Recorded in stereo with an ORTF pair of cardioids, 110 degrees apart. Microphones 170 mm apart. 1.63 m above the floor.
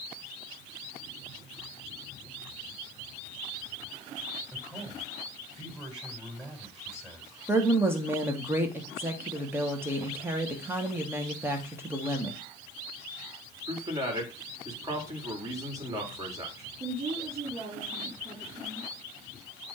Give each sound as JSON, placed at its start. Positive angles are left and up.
{"t": 4.5, "sound": "a man speaking", "azimuth_deg": -5, "distance_m": 6.0}
{"t": 7.5, "sound": "a woman speaking", "azimuth_deg": -10, "distance_m": 2.0}
{"t": 13.7, "sound": "a man speaking", "azimuth_deg": -20, "distance_m": 4.0}
{"t": 16.8, "sound": "a woman speaking", "azimuth_deg": -30, "distance_m": 3.5}